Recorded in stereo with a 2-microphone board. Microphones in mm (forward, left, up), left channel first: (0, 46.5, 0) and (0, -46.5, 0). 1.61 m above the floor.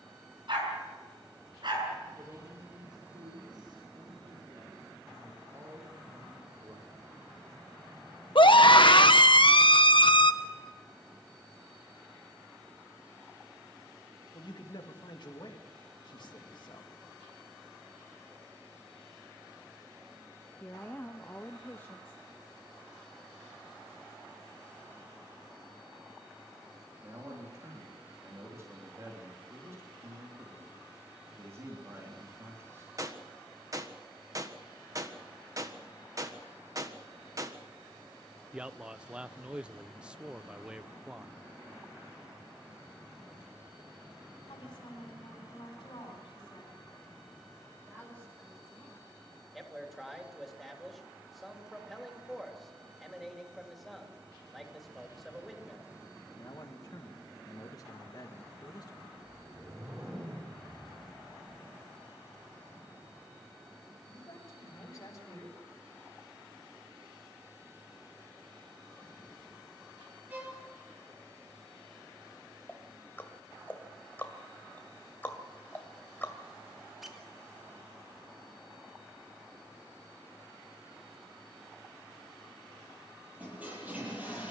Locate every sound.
0.5 s a dog barking: 60° right (ahead or behind), 6.5 m; by 1.9 s 55° right (ahead or behind), 8.5 m
2.2 s a man speaking: 50° right (ahead or behind), 5.5 m
8.3 s a scream: 60° left (ahead or behind), 1.4 m
14.3 s a man speaking: 55° left (ahead or behind), 2.5 m
20.6 s a woman speaking: 20° left (ahead or behind), 0.7 m
27.0 s a man speaking: 30° right (ahead or behind), 3.5 m
33.0 s a gunshot: 40° right (ahead or behind), 1.4 m
38.5 s a man speaking: 10° right (ahead or behind), 0.5 m
44.5 s a woman speaking: 50° left (ahead or behind), 6.5 m
47.9 s a woman speaking: 15° right (ahead or behind), 7.5 m
49.5 s a man speaking: centre (ahead or behind), 3.5 m
56.4 s a man speaking: 45° left (ahead or behind), 1.5 m
59.1 s a whoosh: 15° right (ahead or behind), 2.5 m
64.0 s a man speaking: 35° left (ahead or behind), 6.5 m
70.3 s a violin: 20° right (ahead or behind), 6 m
72.7 s ticking: 20° left (ahead or behind), 2 m
77.0 s a squeak: 5° right (ahead or behind), 2.5 m
83.4 s a toilet flushing: 15° right (ahead or behind), 8 m